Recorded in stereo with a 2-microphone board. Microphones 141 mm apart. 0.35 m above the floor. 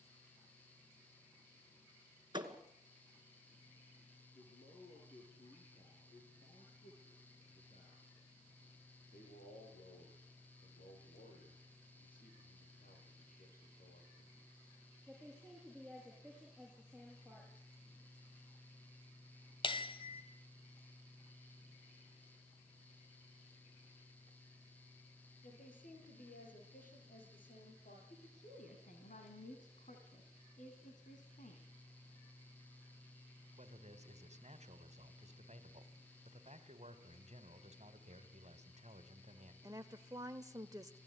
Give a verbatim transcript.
The flow of the freetown is far swifter than the town. They were all rowers and lone warriors receiving his account of the ship with delight. But they seemed to be as efficient as the Sam Clarks. But they seem to be as efficient as the Sam Clarks. The peculiar thing about a newt's courtship is its restraint. Whether this is its natural result is debatable, but the factory worker in general does not appear to be less intelligent than ants. And after flying some distance,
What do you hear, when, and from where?
2.3 s a thud: 35° right (ahead or behind), 2 m
4.3 s a man speaking: 50° left (ahead or behind), 5 m
9.0 s a man speaking: 85° left, 9 m
15.1 s a woman speaking: 5° left (ahead or behind), 7.5 m
19.6 s a bell: 35° left (ahead or behind), 1.4 m
25.4 s a woman speaking: 75° left (ahead or behind), 10 m
28.1 s a woman speaking: 65° left (ahead or behind), 3.5 m
33.6 s a man speaking: 55° right (ahead or behind), 2 m
39.6 s a woman speaking: 25° right (ahead or behind), 1.2 m